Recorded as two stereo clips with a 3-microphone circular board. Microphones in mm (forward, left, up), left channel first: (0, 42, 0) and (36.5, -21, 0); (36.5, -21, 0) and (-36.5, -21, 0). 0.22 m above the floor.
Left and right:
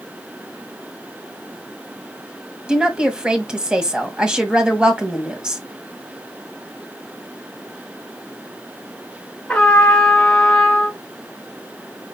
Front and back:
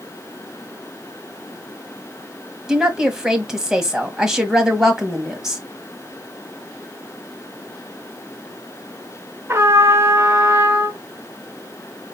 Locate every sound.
2.7 s a woman speaking: 115° right, 1.3 m
9.5 s a trumpet: 175° right, 1.8 m